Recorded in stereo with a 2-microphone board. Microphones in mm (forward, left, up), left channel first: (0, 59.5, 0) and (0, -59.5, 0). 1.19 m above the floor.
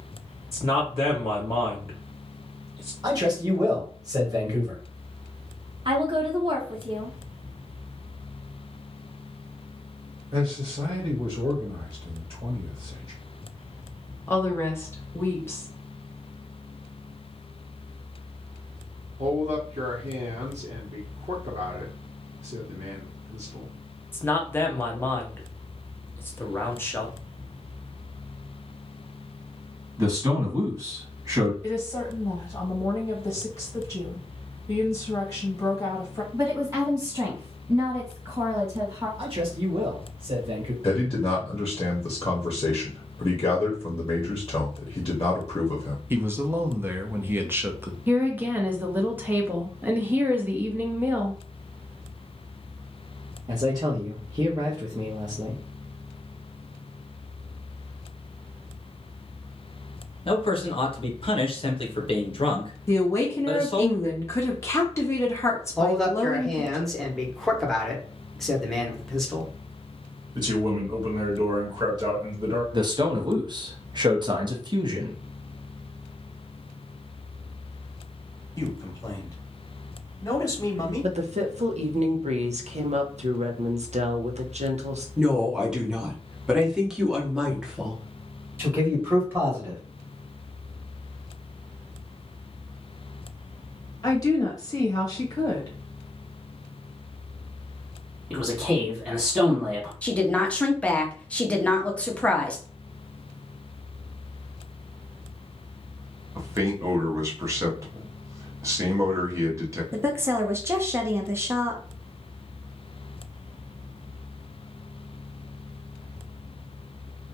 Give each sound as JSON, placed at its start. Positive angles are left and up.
{"t": 0.5, "sound": "a man speaking", "side_deg": 30, "distance_m": 1.2}
{"t": 3.0, "sound": "a man speaking", "side_deg": -35, "distance_m": 1.3}
{"t": 5.8, "sound": "a woman speaking", "side_deg": -45, "distance_m": 0.9}
{"t": 10.3, "sound": "a man speaking", "side_deg": -60, "distance_m": 1.2}
{"t": 14.3, "sound": "a woman speaking", "side_deg": 20, "distance_m": 1.0}
{"t": 19.2, "sound": "a man speaking", "side_deg": -65, "distance_m": 0.9}
{"t": 24.1, "sound": "a man speaking", "side_deg": 20, "distance_m": 0.7}
{"t": 30.0, "sound": "a man speaking", "side_deg": -30, "distance_m": 1.6}
{"t": 31.6, "sound": "a woman speaking", "side_deg": 35, "distance_m": 1.2}
{"t": 36.3, "sound": "a woman speaking", "side_deg": -35, "distance_m": 1.5}
{"t": 39.2, "sound": "a man speaking", "side_deg": -45, "distance_m": 1.1}
{"t": 40.8, "sound": "a man speaking", "side_deg": 40, "distance_m": 0.8}
{"t": 46.1, "sound": "a man speaking", "side_deg": -20, "distance_m": 0.5}
{"t": 48.1, "sound": "a woman speaking", "side_deg": -15, "distance_m": 0.7}
{"t": 53.5, "sound": "a man speaking", "side_deg": -35, "distance_m": 0.6}
{"t": 60.2, "sound": "a man speaking", "side_deg": 50, "distance_m": 0.7}
{"t": 62.9, "sound": "a woman speaking", "side_deg": 25, "distance_m": 0.6}
{"t": 65.8, "sound": "a man speaking", "side_deg": 5, "distance_m": 0.9}
{"t": 70.3, "sound": "a man speaking", "side_deg": -35, "distance_m": 1.3}
{"t": 72.7, "sound": "a man speaking", "side_deg": -40, "distance_m": 0.8}
{"t": 78.6, "sound": "a man speaking", "side_deg": 30, "distance_m": 0.9}
{"t": 81.0, "sound": "a woman speaking", "side_deg": -70, "distance_m": 0.6}
{"t": 85.2, "sound": "a woman speaking", "side_deg": -5, "distance_m": 0.8}
{"t": 88.6, "sound": "a man speaking", "side_deg": -20, "distance_m": 1.2}
{"t": 94.0, "sound": "a woman speaking", "side_deg": 30, "distance_m": 1.2}
{"t": 98.3, "sound": "a man speaking", "side_deg": -10, "distance_m": 0.9}
{"t": 100.0, "sound": "a woman speaking", "side_deg": 10, "distance_m": 0.6}
{"t": 106.3, "sound": "a man speaking", "side_deg": -25, "distance_m": 0.8}
{"t": 109.9, "sound": "a woman speaking", "side_deg": -20, "distance_m": 0.7}